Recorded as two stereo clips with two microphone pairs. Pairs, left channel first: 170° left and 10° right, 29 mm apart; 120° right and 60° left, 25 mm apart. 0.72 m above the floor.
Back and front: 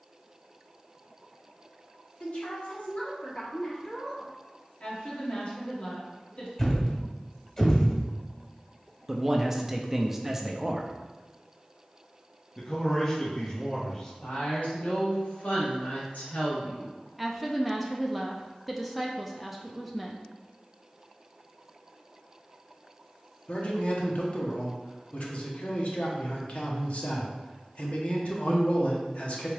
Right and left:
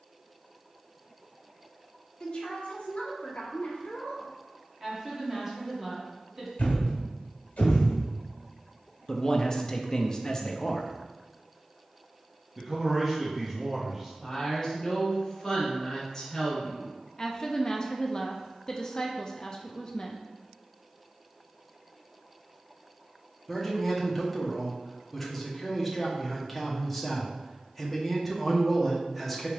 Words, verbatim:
Then Travis has not forgotten after all. After the master had left, the... But one has to take things as they are. The coloration of these waters... Fire's no fun, I tell you. After the master had left, the disciples asked what was meant. Sergeant Anthem took the rope, which was securely strapped behind Calhoun's saddle, and began to unroll it as Kip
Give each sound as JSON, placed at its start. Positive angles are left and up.
{"t": 2.2, "sound": "a woman speaking", "azimuth_deg": -165, "distance_m": 1.3}
{"t": 4.8, "sound": "a woman speaking", "azimuth_deg": 130, "distance_m": 1.5}
{"t": 6.6, "sound": "a thud", "azimuth_deg": -115, "distance_m": 1.3}
{"t": 9.1, "sound": "a man speaking", "azimuth_deg": -75, "distance_m": 0.5}
{"t": 12.6, "sound": "a man speaking", "azimuth_deg": 125, "distance_m": 0.7}
{"t": 14.2, "sound": "a woman speaking", "azimuth_deg": 165, "distance_m": 1.8}
{"t": 17.2, "sound": "a woman speaking", "azimuth_deg": -95, "distance_m": 0.5}
{"t": 23.5, "sound": "a man speaking", "azimuth_deg": 150, "distance_m": 0.9}